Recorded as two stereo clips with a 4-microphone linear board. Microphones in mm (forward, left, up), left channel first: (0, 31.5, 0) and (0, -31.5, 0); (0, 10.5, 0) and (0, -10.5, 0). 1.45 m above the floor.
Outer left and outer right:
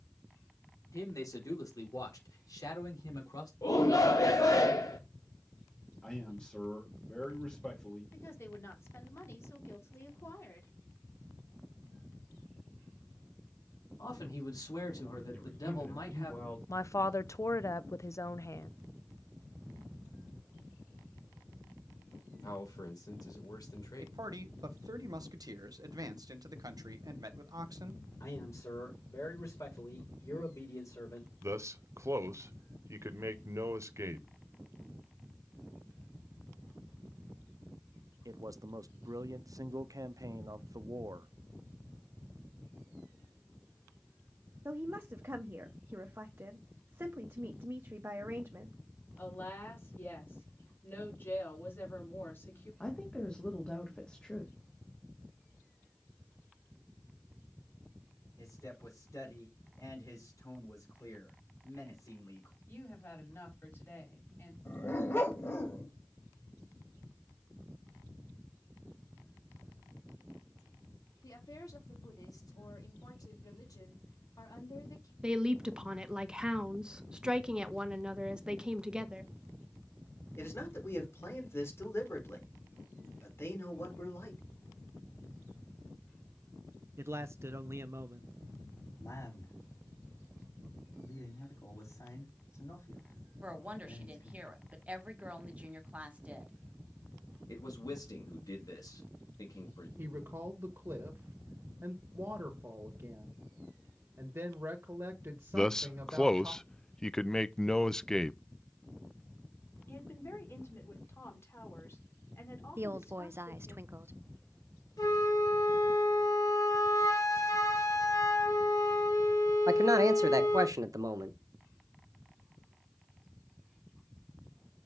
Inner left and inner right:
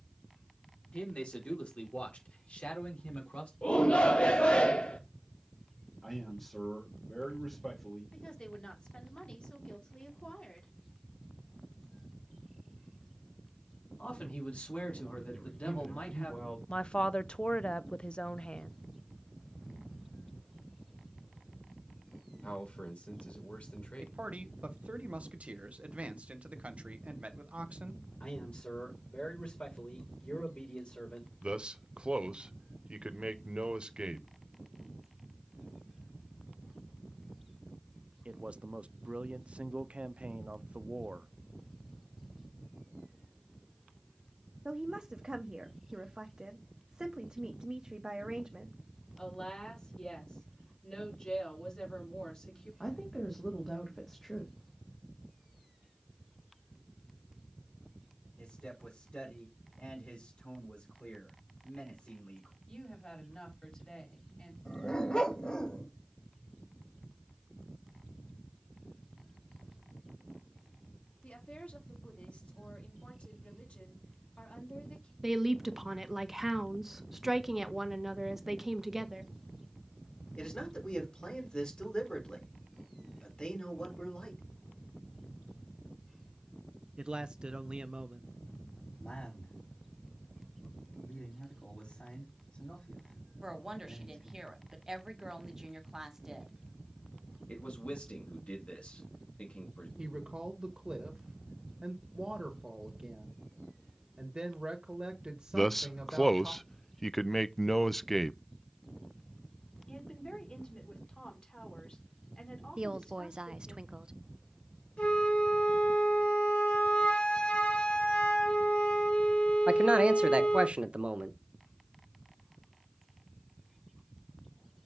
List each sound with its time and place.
0.9 s a man speaking: 60° left (ahead or behind), 3.5 m; by 3.5 s 80° left, 4 m
3.6 s a shout: 65° left (ahead or behind), 0.7 m
6.0 s a man speaking: 10° left (ahead or behind), 3.5 m
8.1 s a woman speaking: 45° left (ahead or behind), 3.5 m
14.0 s a man speaking: 85° left, 4 m
15.3 s a man speaking: 30° left (ahead or behind), 4.5 m
16.7 s a woman speaking: 50° left (ahead or behind), 0.5 m
22.4 s a man speaking: 85° left, 4.5 m
24.0 s a man speaking: 80° right, 1.0 m
28.2 s a man speaking: 60° left (ahead or behind), 6 m
31.4 s a man speaking: 50° right (ahead or behind), 0.9 m
38.2 s a man speaking: 65° right (ahead or behind), 0.6 m
44.6 s a woman speaking: 35° right (ahead or behind), 0.9 m
49.2 s a woman speaking: 40° left (ahead or behind), 4.5 m
52.8 s a woman speaking: 15° left (ahead or behind), 1.7 m
58.4 s a man speaking: 55° left (ahead or behind), 6 m
62.7 s a woman speaking: 35° left (ahead or behind), 4.5 m
64.7 s a dog barking: 40° left (ahead or behind), 2.5 m
71.2 s a woman speaking: 75° left (ahead or behind), 3.5 m
75.2 s a woman speaking: 10° right (ahead or behind), 1.3 m
80.4 s a man speaking: 40° left (ahead or behind), 4.5 m
87.0 s a man speaking: 45° right (ahead or behind), 0.6 m
89.0 s a man speaking: 55° left (ahead or behind), 4.5 m
93.4 s a woman speaking: 20° right (ahead or behind), 2 m
97.5 s a man speaking: 70° left (ahead or behind), 2.5 m
100.0 s a woman speaking: 35° right (ahead or behind), 1.5 m
105.5 s a man speaking: 10° left (ahead or behind), 0.5 m
109.9 s a woman speaking: 40° left (ahead or behind), 3.5 m
112.8 s a woman speaking: 40° right (ahead or behind), 0.5 m
115.0 s a flute: 80° left, 3.5 m
119.7 s a man speaking: 65° right (ahead or behind), 0.9 m